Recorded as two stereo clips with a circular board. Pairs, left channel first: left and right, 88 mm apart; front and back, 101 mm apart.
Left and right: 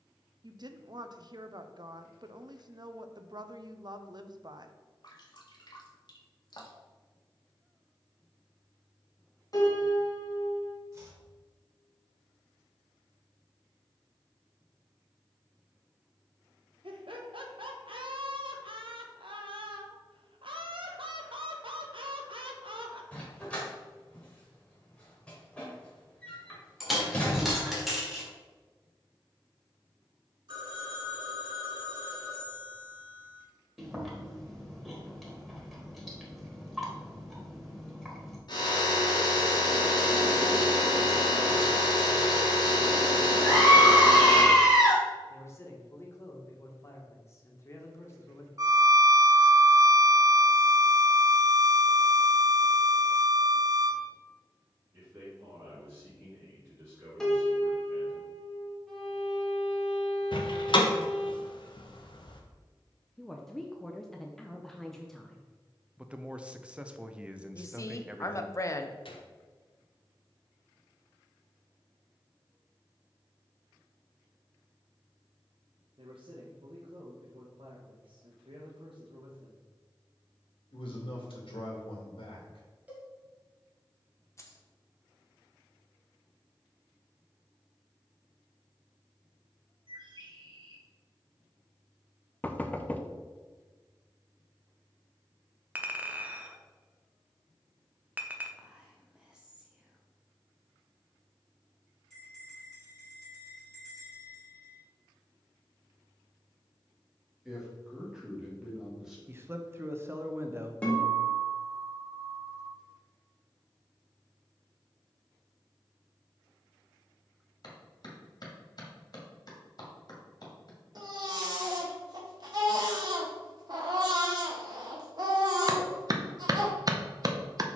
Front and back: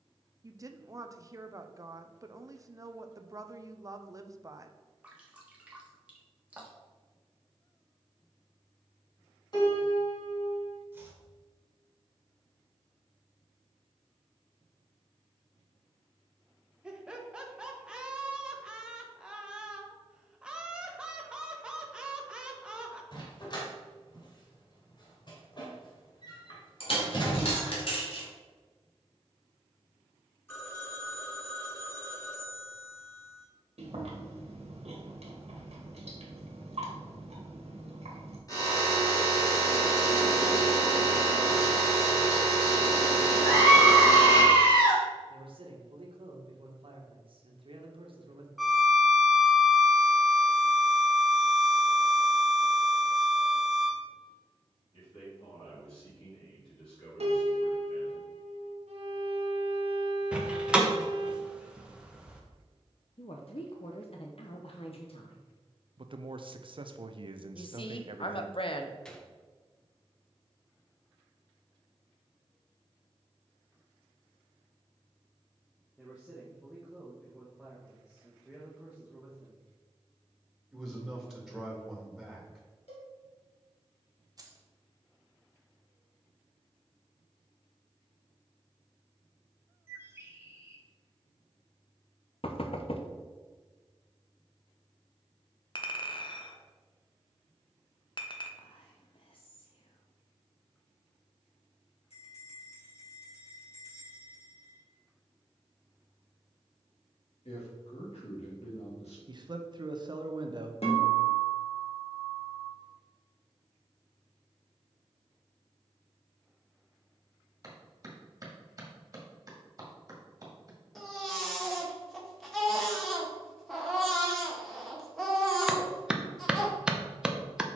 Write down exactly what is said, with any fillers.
You didn't want to hear about God, but only to know what the brother you love lives by. They were sitting fully clothed before the fireplace, and three other persons were with them. If they thought I was seeking aid to discover the secret of Phantom... You are three quarters of an hour behind your time. But the more successful he is in you stuffing see, everything... I'm a friend. They were sitting fully clothed before the fireplace, and three other persons were with them. It was enough to drive one back. If Gertrude had been on the... He slipped through a cellar window.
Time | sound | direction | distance
0.4 | a woman speaking | 125° right | 0.5 m
5.0 | dripping | 105° left | 1.3 m
9.5 | a piano | 45° left | 2 m
10.9 | chopping | 120° right | 1.4 m
16.8 | laughter | 100° right | 1.1 m
23.1 | a dog barking | 20° left | 1.7 m
26.8 | a dropped coin | straight ahead | 2.0 m
30.5 | a phone ringing | 65° right | 2 m
33.8 | chewing | 175° right | 1.6 m
38.5 | a drill | 55° left | 2 m
43.4 | a scream | 35° left | 2 m
45.3 | a man speaking | 150° left | 1.3 m
48.6 | a violin | 90° right | 0.5 m
54.9 | a man speaking | 30° right | 2.5 m
57.2 | a piano | 175° left | 1.1 m
58.9 | a violin | straight behind | 1.5 m
60.3 | a door slam | 100° left | 1.0 m
63.2 | a woman speaking | 5° left | 0.6 m
66.0 | a man speaking | 165° right | 0.5 m
67.5 | a woman speaking | 35° left | 0.7 m
69.0 | a gunshot | 85° left | 0.8 m
76.0 | a man speaking | 85° right | 1.1 m
80.7 | a man speaking | 90° left | 2.5 m
82.9 | a cowbell | 20° right | 1.8 m
84.4 | keys jangling | 135° left | 0.8 m
89.9 | a bird | 115° right | 1.3 m
92.4 | knocking | 20° left | 0.6 m
95.8 | a clink | 20° right | 0.6 m
98.6 | whispering | 10° right | 0.6 m
102.1 | a bell | 5° left | 3 m
107.5 | a man speaking | 5° right | 2 m
109.3 | a man speaking | 145° right | 0.7 m
110.8 | a guitar | 15° left | 1.9 m
117.6 | a clap | 125° left | 1.8 m
121.0 | a baby crying | 85° right | 1.4 m
125.7 | a clap | 100° right | 0.6 m